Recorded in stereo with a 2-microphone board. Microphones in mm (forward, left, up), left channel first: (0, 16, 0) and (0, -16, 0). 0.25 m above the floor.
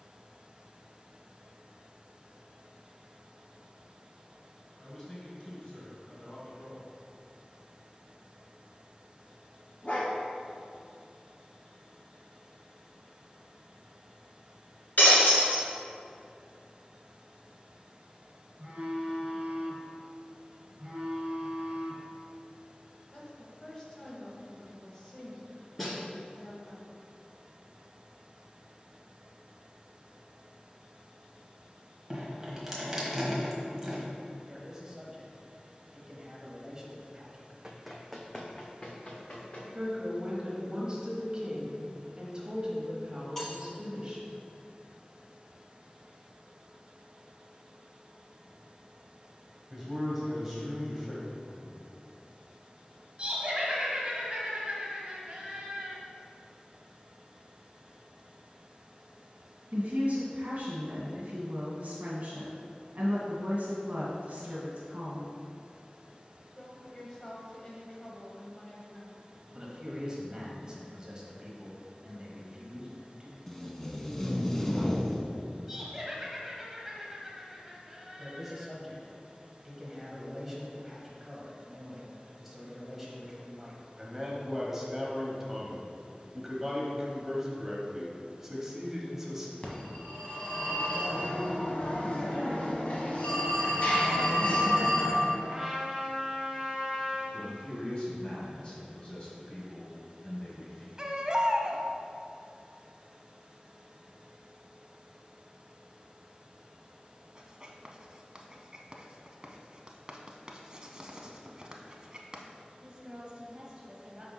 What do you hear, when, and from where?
4.8 s a man speaking: 15° left (ahead or behind), 1.8 m; by 6.9 s 45° left (ahead or behind), 2.5 m
9.8 s a dog barking: 50° left (ahead or behind), 1.9 m
15.0 s breaking glass: 70° left (ahead or behind), 1.8 m
18.6 s a phone buzzing: 35° right (ahead or behind), 1.0 m
23.1 s a woman speaking: 25° left (ahead or behind), 1.2 m
25.8 s a snare drum: 5° left (ahead or behind), 1.9 m
32.1 s dripping: 15° right (ahead or behind), 1.3 m
34.5 s a man speaking: 20° right (ahead or behind), 0.9 m
37.6 s running footsteps: 20° right (ahead or behind), 0.7 m; by 39.6 s 45° left (ahead or behind), 2 m
39.8 s a woman speaking: 25° right (ahead or behind), 1.0 m
43.4 s cutlery clinking: 10° left (ahead or behind), 1.2 m
49.7 s a man speaking: 5° right (ahead or behind), 1.6 m
53.2 s laughter: 40° right (ahead or behind), 1.7 m
59.7 s a woman speaking: 45° right (ahead or behind), 1.5 m
66.5 s a woman speaking: 25° left (ahead or behind), 0.9 m
69.5 s a man speaking: 25° right (ahead or behind), 1.2 m
73.5 s tape being pulled: 15° left (ahead or behind), 0.6 m
75.7 s laughter: 15° right (ahead or behind), 1.1 m
78.2 s a man speaking: 5° right (ahead or behind), 1.3 m
84.0 s a man speaking: 10° right (ahead or behind), 1.0 m
89.6 s a phone ringing: 45° left (ahead or behind), 1.2 m
95.4 s a trumpet: 10° right (ahead or behind), 1.6 m
97.3 s a man speaking: 35° left (ahead or behind), 2.0 m
101.0 s a baby crying: 30° right (ahead or behind), 0.6 m
107.3 s writing: 30° right (ahead or behind), 0.6 m
112.8 s a woman speaking: 30° right (ahead or behind), 1.1 m